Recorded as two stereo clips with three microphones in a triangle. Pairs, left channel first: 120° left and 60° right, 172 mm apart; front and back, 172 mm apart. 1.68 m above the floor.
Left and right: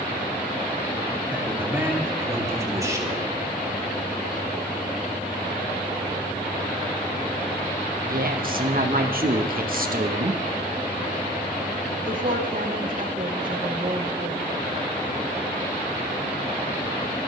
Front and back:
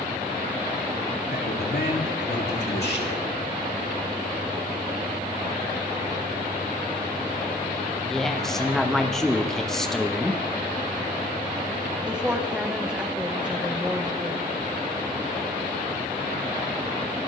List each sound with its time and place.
1.3 s a man speaking: 20° left, 3.5 m; by 3.3 s 10° left, 5 m
8.1 s a woman speaking: 85° right, 1.8 m
12.1 s a woman speaking: 95° right, 2 m